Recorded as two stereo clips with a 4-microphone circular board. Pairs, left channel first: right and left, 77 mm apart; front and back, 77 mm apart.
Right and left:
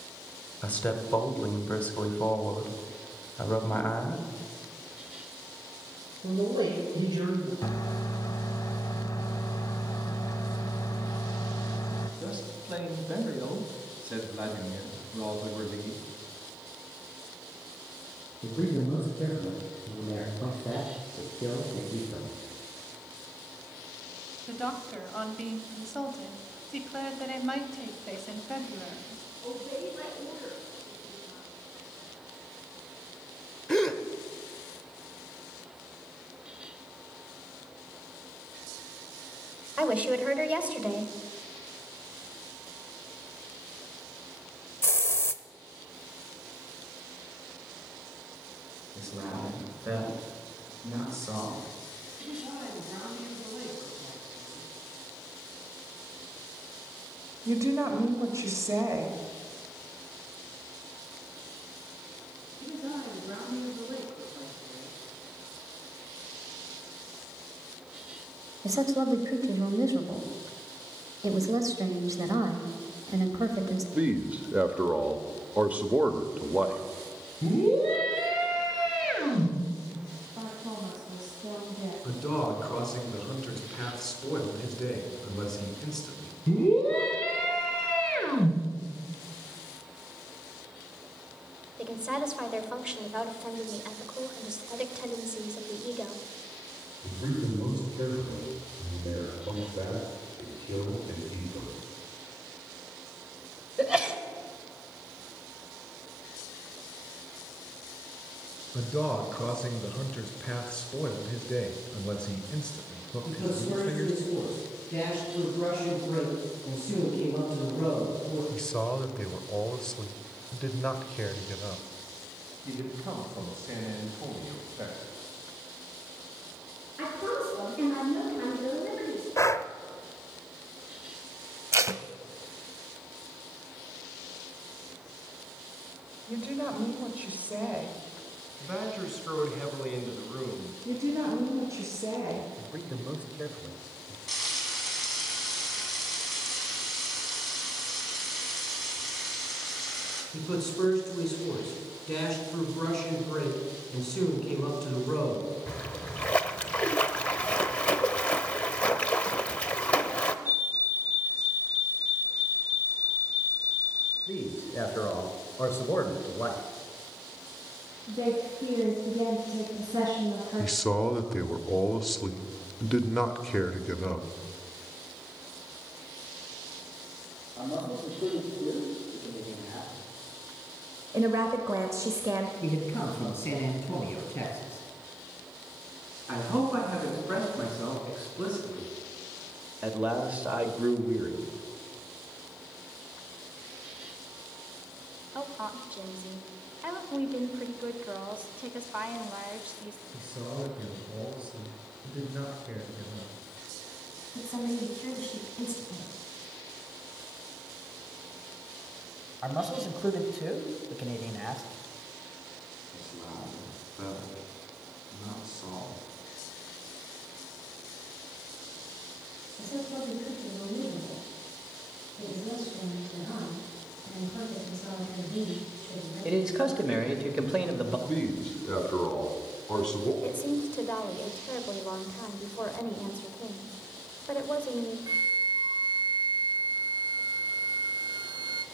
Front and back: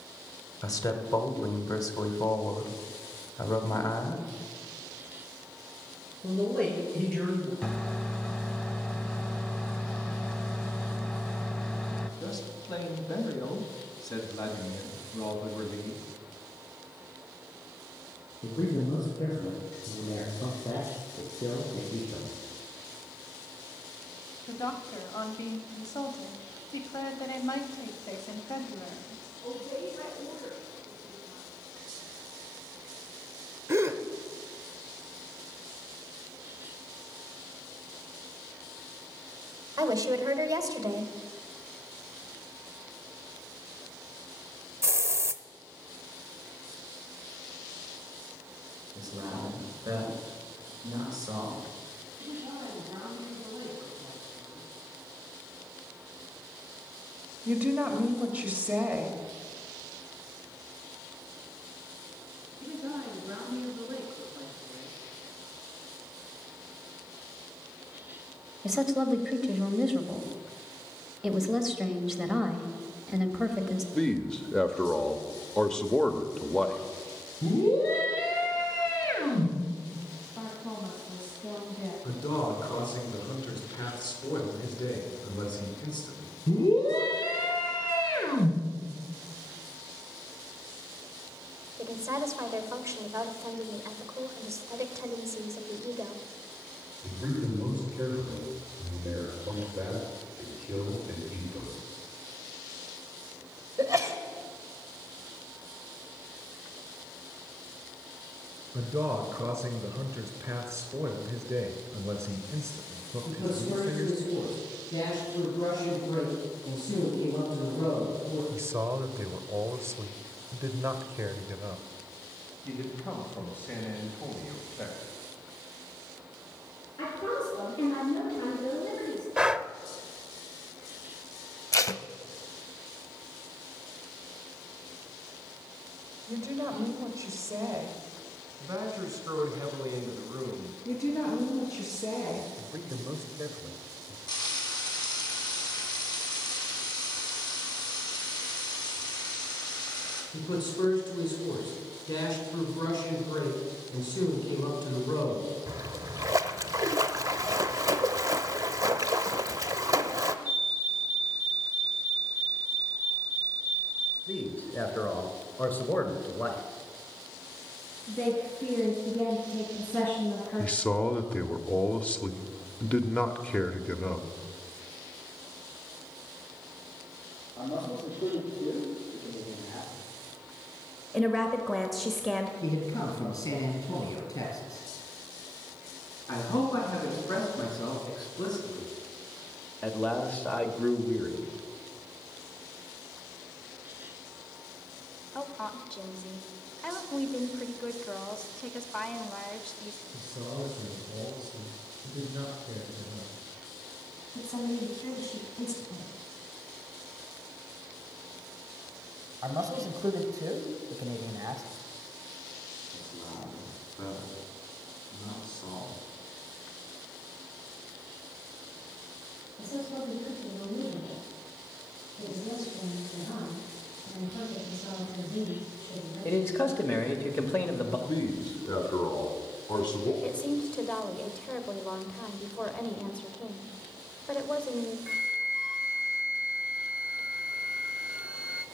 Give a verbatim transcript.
I step boldly and briskly forward. I rub my eye. On the left, New Jersey. Just plain burial, said Vladimir, rather relieved. You breathe them most carefully, when they are pumped back, but still they keep them. The doctor, on being consulted, declared that it might take place in February. Obey my order. I wish you had heard her yesterday. It's loud, felt, not soft. You do not mean what you say. If such lovely creatures were miserable, it was less strange that I, an imperfect and... These, after all, are subordinate to life. A dog crossing the hunter's path spoiled his day, unless he instantly... They can satisfy their function without offending the ethical and aesthetic tendencies of the ego. We treat them most carefully, and they are pumped back to kill and eat them. A dog crossing the hunter's path spoiled his day, unless he instantly hooked because his fingers. His horse dashed through brush and brake, and soon came up to the road. He saw that they were all asleep, and did not care to get up. He had come from San Antonio, Texas. I promised them, and I have no time to go to liberties. You do not mean what you say. Badger strode heavily into the room. You do not mean what you say. Read them most carefully. He put spurs to his horse, dashed through brush and brake, and soon came up to the road. These, after all, are subordinate to life. Vague fears began to take possession of her. He saw that they were all asleep and did not care to get up. In a rapid glance, she scanned. He had come from San Antonio, Texas. I hope I have expressed myself explicitly. At last, I grew weary. Oh, Aunt Jimsy, haven't we been pretty good girls? Take us by and large these... He saw that they were all asleep and did not care to get up. But somebody returned the sheep instantly. Are muscles included too? The Canadian asked. It's loud, felt, not soft. It says what the creatures were movable. It is less strange than I. It is customary to complain of the bu- These, after all, are subordinate. It seemed to Dolly a terribly long time before any answer came. But it was a new...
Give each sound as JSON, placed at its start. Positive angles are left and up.
{"t": 0.6, "sound": "a man speaking", "azimuth_deg": -25, "distance_m": 1.5}
{"t": 6.2, "sound": "a man speaking", "azimuth_deg": 80, "distance_m": 5.5}
{"t": 7.6, "sound": "a microwave", "azimuth_deg": -75, "distance_m": 0.9}
{"t": 12.2, "sound": "a man speaking", "azimuth_deg": 20, "distance_m": 2.5}
{"t": 18.4, "sound": "a man speaking", "azimuth_deg": -30, "distance_m": 6.0}
{"t": 24.5, "sound": "a woman speaking", "azimuth_deg": 0, "distance_m": 1.6}
{"t": 29.4, "sound": "a woman speaking", "azimuth_deg": 5, "distance_m": 6.5}
{"t": 33.7, "sound": "a gasp", "azimuth_deg": -170, "distance_m": 0.9}
{"t": 39.8, "sound": "a woman speaking", "azimuth_deg": 160, "distance_m": 1.5}
{"t": 44.8, "sound": "a hiss", "azimuth_deg": -140, "distance_m": 0.6}
{"t": 49.0, "sound": "a man speaking", "azimuth_deg": 140, "distance_m": 5.0}
{"t": 52.2, "sound": "a woman speaking", "azimuth_deg": 150, "distance_m": 5.0}
{"t": 57.5, "sound": "a woman speaking", "azimuth_deg": 115, "distance_m": 1.8}
{"t": 62.6, "sound": "a woman speaking", "azimuth_deg": 110, "distance_m": 5.0}
{"t": 68.6, "sound": "a woman speaking", "azimuth_deg": 95, "distance_m": 1.7}
{"t": 73.9, "sound": "a man speaking", "azimuth_deg": 65, "distance_m": 0.9}
{"t": 77.4, "sound": "a scream", "azimuth_deg": 0, "distance_m": 2.5}
{"t": 80.3, "sound": "a woman speaking", "azimuth_deg": 65, "distance_m": 3.0}
{"t": 82.0, "sound": "a man speaking", "azimuth_deg": -5, "distance_m": 3.5}
{"t": 86.5, "sound": "a scream", "azimuth_deg": -15, "distance_m": 2.5}
{"t": 91.8, "sound": "a woman speaking", "azimuth_deg": 160, "distance_m": 1.4}
{"t": 97.0, "sound": "a man speaking", "azimuth_deg": 110, "distance_m": 7.5}
{"t": 103.8, "sound": "a sneeze", "azimuth_deg": 165, "distance_m": 1.6}
{"t": 108.7, "sound": "a man speaking", "azimuth_deg": -165, "distance_m": 1.5}
{"t": 113.2, "sound": "a man speaking", "azimuth_deg": -15, "distance_m": 8.0}
{"t": 118.5, "sound": "a man speaking", "azimuth_deg": -165, "distance_m": 1.0}
{"t": 122.7, "sound": "a man speaking", "azimuth_deg": 55, "distance_m": 2.0}
{"t": 127.0, "sound": "a woman speaking", "azimuth_deg": 10, "distance_m": 7.5}
{"t": 129.4, "sound": "breathing", "azimuth_deg": -105, "distance_m": 0.6}
{"t": 131.7, "sound": "tape being pulled", "azimuth_deg": 40, "distance_m": 0.5}
{"t": 136.3, "sound": "a woman speaking", "azimuth_deg": 155, "distance_m": 2.0}
{"t": 138.6, "sound": "a man speaking", "azimuth_deg": 170, "distance_m": 2.0}
{"t": 140.8, "sound": "a woman speaking", "azimuth_deg": 40, "distance_m": 5.0}
{"t": 142.6, "sound": "a man speaking", "azimuth_deg": 150, "distance_m": 1.4}
{"t": 144.3, "sound": "frying", "azimuth_deg": 0, "distance_m": 3.5}
{"t": 150.3, "sound": "a man speaking", "azimuth_deg": -5, "distance_m": 4.5}
{"t": 155.7, "sound": "a splash", "azimuth_deg": -160, "distance_m": 0.7}
{"t": 160.4, "sound": "a fire alarm", "azimuth_deg": 40, "distance_m": 4.5}
{"t": 164.3, "sound": "a man speaking", "azimuth_deg": -50, "distance_m": 1.9}
{"t": 168.1, "sound": "a woman speaking", "azimuth_deg": 60, "distance_m": 4.0}
{"t": 170.6, "sound": "a man speaking", "azimuth_deg": -5, "distance_m": 1.0}
{"t": 177.6, "sound": "a man speaking", "azimuth_deg": 20, "distance_m": 7.5}
{"t": 181.1, "sound": "a woman speaking", "azimuth_deg": 90, "distance_m": 1.3}
{"t": 182.6, "sound": "a man speaking", "azimuth_deg": -30, "distance_m": 4.0}
{"t": 186.3, "sound": "a man speaking", "azimuth_deg": 15, "distance_m": 5.0}
{"t": 189.8, "sound": "a man speaking", "azimuth_deg": 45, "distance_m": 1.5}
{"t": 195.3, "sound": "a woman speaking", "azimuth_deg": 55, "distance_m": 1.3}
{"t": 200.1, "sound": "a man speaking", "azimuth_deg": 155, "distance_m": 5.5}
{"t": 204.3, "sound": "a woman speaking", "azimuth_deg": -25, "distance_m": 3.5}
{"t": 209.4, "sound": "a man speaking", "azimuth_deg": 175, "distance_m": 1.5}
{"t": 212.9, "sound": "a man speaking", "azimuth_deg": 10, "distance_m": 4.0}
{"t": 219.6, "sound": "a woman speaking", "azimuth_deg": -10, "distance_m": 7.5}
{"t": 226.2, "sound": "a man speaking", "azimuth_deg": 15, "distance_m": 1.3}
{"t": 228.1, "sound": "a man speaking", "azimuth_deg": -10, "distance_m": 2.5}
{"t": 230.2, "sound": "a woman speaking", "azimuth_deg": -55, "distance_m": 1.2}
{"t": 235.1, "sound": "a flute", "azimuth_deg": 105, "distance_m": 0.6}